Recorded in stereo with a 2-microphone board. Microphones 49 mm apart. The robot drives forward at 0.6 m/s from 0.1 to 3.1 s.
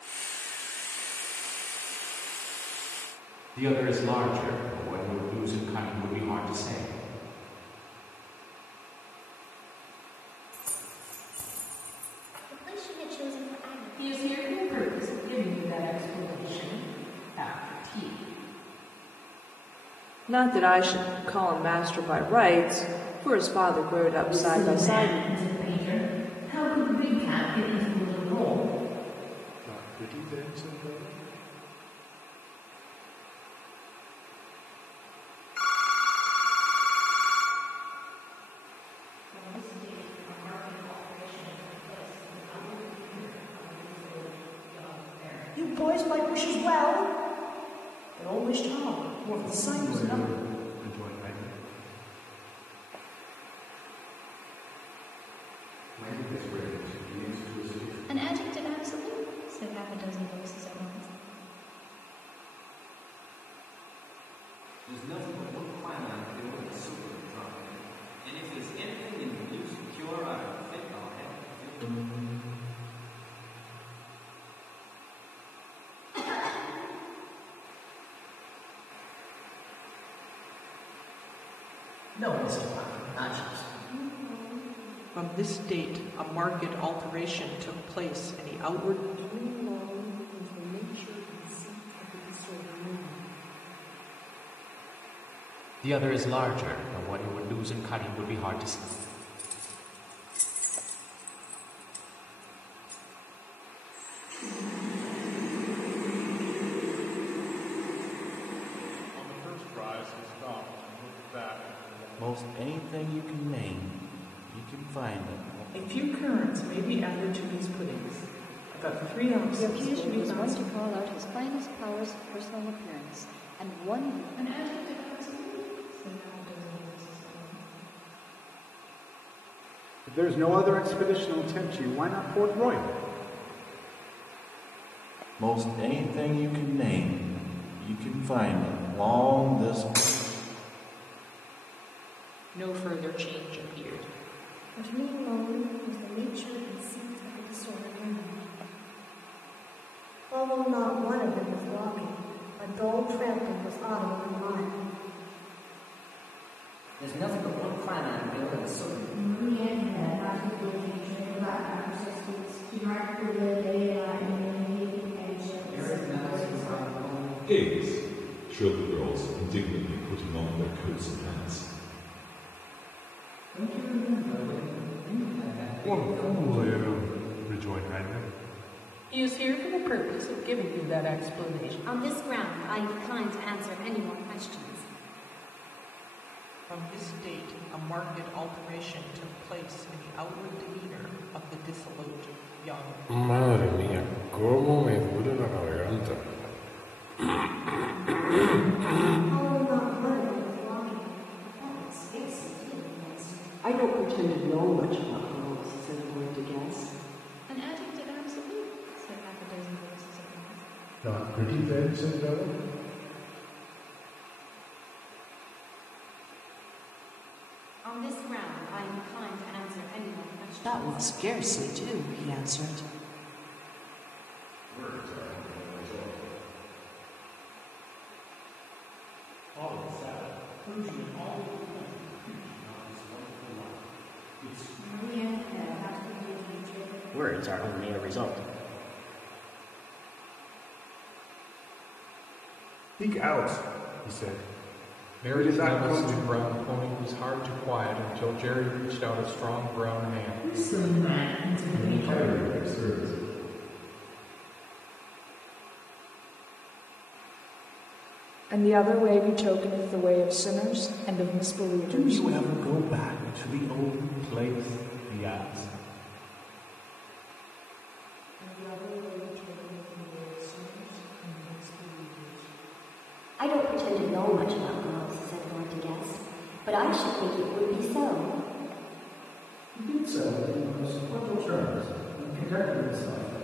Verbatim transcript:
The other is larger, but whether it would lose in cunning would be hard to say. The place should get chosen for Anna. He is here for the purpose of giving you that explanation after tea. Not that I should call him master by rights, for his father growed up side by side. Painter, how could the big cat get into the little role? Not pretty then, Cinderella? You boys might wish as well. They all wished hard. What the same as another. An adjective absolute, said half a dozen voices at once. There's nothing but one climb out there with a super drop. And if there's anything in the blue secure, I think I'll have it. No, Mister Parker, not just. From this date, a marked alteration took place in the outward The other is larger, but what it would lose in cutting would be hard to see. On the first prize, he stopped and looked back. Most anything you can name, you can find it. A few currants may be added to these puddings. About three ounces. The accused should be found to call out his finest powers of personal appearance, and one an adjective absolute. If there's no other expedition will tempt you, why not Port Royal? Most anything you can name, you can find it along this way. No further change appeared. What remained alone was the nature and seat of the disordered room. Although not one of them was walking, a dull trampling was audible in the line. There's nothing but one climb out of the building, so Eggs, shrilled the girls, indignantly putting on their coats and hats. Don't you remember when you had that? Well, rejoined Ragnar. He is here for the purpose of giving you that explanation. On this ground, I decline to answer any more questions. From this date, a marked alteration took place in the outward demeanor of the dissolute young. Madre mía, cómo me duele la garganta. I don't pretend to know much about how it's important to guess. An adjective absolute, said half a dozen voices at once. Not pretty then, Cinderella? On this ground, I am inclined to answer any more questions. That will scarcely do, he answered. Words are only joy. All of that, Persian and all of the points preaching on this wonderful life. It's words are only a result. Speak out, he said. Meredith's constant brown pony was hard to quiet until Jerry reached out a strong brown hand. Listen, man. And the other way betokeneth the way of sinners and of misbelievers. Do you ever go back to the old place? He asked. And the other way betokeneth the way of sinners and misbelievers. I don't pretend to know much about girls, said Lord to guess, but I should think it would be so. You did so in the most cordial terms and conducted himself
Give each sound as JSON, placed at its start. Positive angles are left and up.
{"t": 3.6, "sound": "a man speaking", "side_deg": -40, "distance_m": 3.0}
{"t": 10.5, "sound": "keys jangling", "side_deg": -45, "distance_m": 2.0}
{"t": 12.5, "sound": "a woman speaking", "side_deg": -5, "distance_m": 2.5}
{"t": 14.0, "sound": "a woman speaking", "side_deg": 65, "distance_m": 3.5}
{"t": 20.3, "sound": "a woman speaking", "side_deg": -25, "distance_m": 0.7}
{"t": 24.3, "sound": "a woman speaking", "side_deg": 70, "distance_m": 3.0}
{"t": 29.6, "sound": "a man speaking", "side_deg": -5, "distance_m": 1.3}
{"t": 35.6, "sound": "a phone ringing", "side_deg": 35, "distance_m": 0.9}
{"t": 39.3, "sound": "a woman speaking", "side_deg": 25, "distance_m": 4.5}
{"t": 45.6, "sound": "a woman speaking", "side_deg": 65, "distance_m": 2.5}
{"t": 49.2, "sound": "a man speaking", "side_deg": 35, "distance_m": 3.0}
{"t": 56.0, "sound": "a man speaking", "side_deg": -40, "distance_m": 5.0}
{"t": 58.1, "sound": "a woman speaking", "side_deg": 5, "distance_m": 1.9}
{"t": 64.9, "sound": "a man speaking", "side_deg": -25, "distance_m": 3.0}
{"t": 71.8, "sound": "a guitar", "side_deg": 30, "distance_m": 1.1}
{"t": 76.1, "sound": "a cough", "side_deg": 70, "distance_m": 4.5}
{"t": 82.2, "sound": "a man speaking", "side_deg": 70, "distance_m": 3.0}
{"t": 83.7, "sound": "a woman speaking", "side_deg": -20, "distance_m": 4.0}
{"t": 85.2, "sound": "a woman speaking", "side_deg": 5, "distance_m": 0.9}
{"t": 89.1, "sound": "a woman speaking", "side_deg": -45, "distance_m": 1.3}
{"t": 95.8, "sound": "a man speaking", "side_deg": -10, "distance_m": 0.8}
{"t": 98.9, "sound": "keys jangling", "side_deg": 40, "distance_m": 1.2}
{"t": 103.9, "sound": "a running tap", "side_deg": 55, "distance_m": 5.0}
{"t": 109.1, "sound": "a man speaking", "side_deg": 20, "distance_m": 1.7}
{"t": 112.2, "sound": "a man speaking", "side_deg": 5, "distance_m": 0.8}
{"t": 115.7, "sound": "a woman speaking", "side_deg": 45, "distance_m": 1.6}
{"t": 119.6, "sound": "a woman speaking", "side_deg": 20, "distance_m": 0.8}
{"t": 124.4, "sound": "a woman speaking", "side_deg": 45, "distance_m": 2.5}
{"t": 130.1, "sound": "a man speaking", "side_deg": -20, "distance_m": 0.7}
{"t": 135.4, "sound": "a man speaking", "side_deg": 0, "distance_m": 1.2}
{"t": 139.9, "sound": "breaking glass", "side_deg": 70, "distance_m": 1.6}
{"t": 142.5, "sound": "a woman speaking", "side_deg": 5, "distance_m": 1.0}
{"t": 144.8, "sound": "a woman speaking", "side_deg": 55, "distance_m": 1.6}
{"t": 150.3, "sound": "a woman speaking", "side_deg": -50, "distance_m": 1.8}
{"t": 157.0, "sound": "a man speaking", "side_deg": 45, "distance_m": 2.0}
{"t": 159.2, "sound": "a woman speaking", "side_deg": -65, "distance_m": 5.5}
{"t": 165.7, "sound": "a man speaking", "side_deg": -30, "distance_m": 5.0}
{"t": 167.5, "sound": "a man speaking", "side_deg": 40, "distance_m": 1.6}
{"t": 173.5, "sound": "a man speaking", "side_deg": 45, "distance_m": 4.5}
{"t": 175.8, "sound": "a man speaking", "side_deg": 10, "distance_m": 1.1}
{"t": 179.1, "sound": "a woman speaking", "side_deg": 55, "distance_m": 1.5}
{"t": 181.9, "sound": "a woman speaking", "side_deg": 20, "distance_m": 1.2}
{"t": 186.7, "sound": "a woman speaking", "side_deg": 0, "distance_m": 1.1}
{"t": 193.1, "sound": "a cough", "side_deg": 5, "distance_m": 0.8}
{"t": 199.3, "sound": "a woman speaking", "side_deg": 70, "distance_m": 4.5}
{"t": 201.6, "sound": "a woman speaking", "side_deg": -60, "distance_m": 3.0}
{"t": 203.6, "sound": "a woman speaking", "side_deg": -25, "distance_m": 1.2}
{"t": 207.5, "sound": "a woman speaking", "side_deg": 0, "distance_m": 1.1}
{"t": 211.0, "sound": "a man speaking", "side_deg": 50, "distance_m": 1.7}
{"t": 217.8, "sound": "a woman speaking", "side_deg": 30, "distance_m": 1.7}
{"t": 220.6, "sound": "a woman speaking", "side_deg": -5, "distance_m": 0.9}
{"t": 224.7, "sound": "a man speaking", "side_deg": 15, "distance_m": 5.5}
{"t": 229.6, "sound": "a man speaking", "side_deg": 55, "distance_m": 2.5}
{"t": 234.8, "sound": "a woman speaking", "side_deg": 65, "distance_m": 3.5}
{"t": 237.1, "sound": "a man speaking", "side_deg": -20, "distance_m": 0.8}
{"t": 243.0, "sound": "a man speaking", "side_deg": 40, "distance_m": 0.9}
{"t": 245.2, "sound": "a man speaking", "side_deg": -20, "distance_m": 1.4}
{"t": 250.4, "sound": "a woman speaking", "side_deg": 65, "distance_m": 4.0}
{"t": 251.7, "sound": "a man speaking", "side_deg": 70, "distance_m": 3.5}
{"t": 258.5, "sound": "a woman speaking", "side_deg": 10, "distance_m": 0.9}
{"t": 261.9, "sound": "a man speaking", "side_deg": -30, "distance_m": 1.3}
{"t": 268.4, "sound": "a woman speaking", "side_deg": 60, "distance_m": 3.0}
{"t": 273.4, "sound": "a woman speaking", "side_deg": -30, "distance_m": 1.3}
{"t": 279.8, "sound": "a man speaking", "side_deg": -30, "distance_m": 5.5}